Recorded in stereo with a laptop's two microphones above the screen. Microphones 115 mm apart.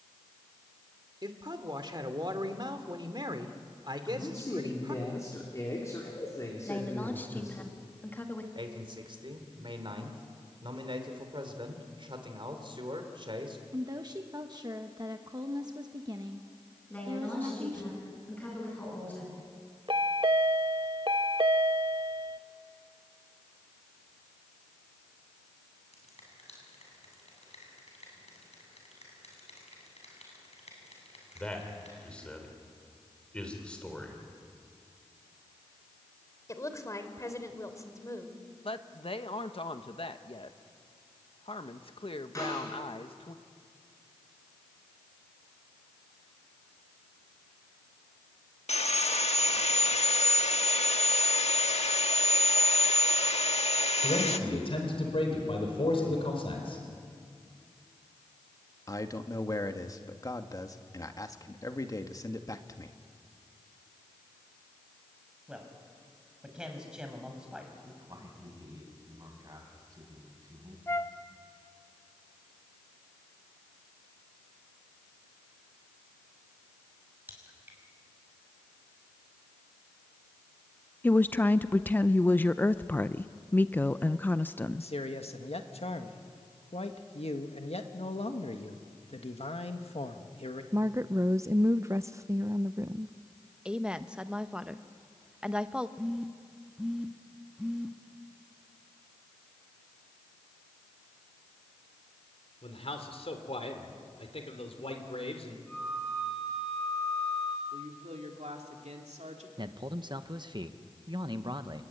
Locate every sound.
1.2 s a man speaking: 40° right (ahead or behind), 2.5 m
4.1 s a man speaking: 30° left (ahead or behind), 2.5 m
6.7 s a woman speaking: 15° left (ahead or behind), 2 m
8.6 s a man speaking: 45° right (ahead or behind), 4 m
13.7 s a woman speaking: 35° right (ahead or behind), 1.1 m
16.9 s a woman speaking: 15° left (ahead or behind), 9.5 m
19.9 s a chime: 50° right (ahead or behind), 0.8 m
25.9 s a finger snap: 70° left (ahead or behind), 8 m
31.4 s a man speaking: 10° left (ahead or behind), 3.5 m
36.5 s a woman speaking: 25° left (ahead or behind), 3 m
38.6 s a woman speaking: 55° left (ahead or behind), 1.3 m
42.4 s a snare drum: 30° left (ahead or behind), 6.5 m
48.7 s sawing: 65° left (ahead or behind), 1.4 m
54.0 s a man speaking: 50° left (ahead or behind), 5 m
58.9 s a man speaking: 30° left (ahead or behind), 1.6 m
65.5 s a man speaking: 5° right (ahead or behind), 6 m
67.8 s a man speaking: 35° right (ahead or behind), 8 m
70.9 s a flute: 20° left (ahead or behind), 0.6 m
77.3 s a crack: 20° right (ahead or behind), 6 m
81.0 s a woman speaking: 20° left (ahead or behind), 0.6 m
84.8 s a man speaking: 65° left (ahead or behind), 1.7 m
90.7 s a woman speaking: 25° right (ahead or behind), 0.5 m
93.7 s a woman speaking: 5° right (ahead or behind), 0.7 m
96.0 s a phone buzzing: 5° right (ahead or behind), 1.3 m
102.6 s a man speaking: 60° left (ahead or behind), 3.5 m
105.7 s a flute: 10° left (ahead or behind), 5.5 m
107.7 s a woman speaking: 70° right (ahead or behind), 3 m
109.6 s a man speaking: 40° right (ahead or behind), 1.0 m